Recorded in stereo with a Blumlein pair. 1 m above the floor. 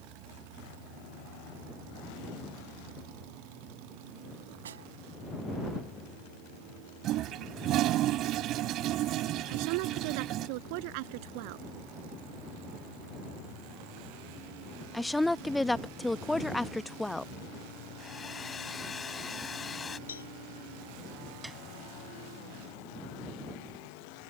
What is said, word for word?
After twelve. I shall not give it up till a quarter after twelve.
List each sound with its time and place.
4.7 s a snare drum: 60° right
7.0 s a toilet flushing: 35° right
9.5 s a woman speaking: 45° right
14.9 s a woman speaking: 5° left
18.0 s a hair dryer: 15° left
20.1 s a cowbell: 70° left
21.4 s a piano: 5° right